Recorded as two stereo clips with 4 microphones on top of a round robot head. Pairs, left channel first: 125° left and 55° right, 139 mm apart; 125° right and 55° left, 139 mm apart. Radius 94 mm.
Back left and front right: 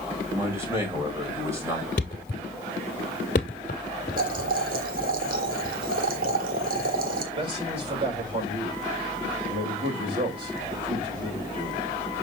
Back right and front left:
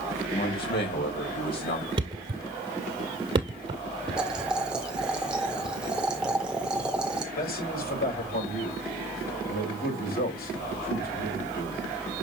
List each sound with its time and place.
0.3 s a man speaking: 125° right, 5 m
2.0 s a thud: 105° left, 1.5 m
4.2 s boiling: 30° right, 1.6 m
7.3 s a man speaking: 110° right, 6 m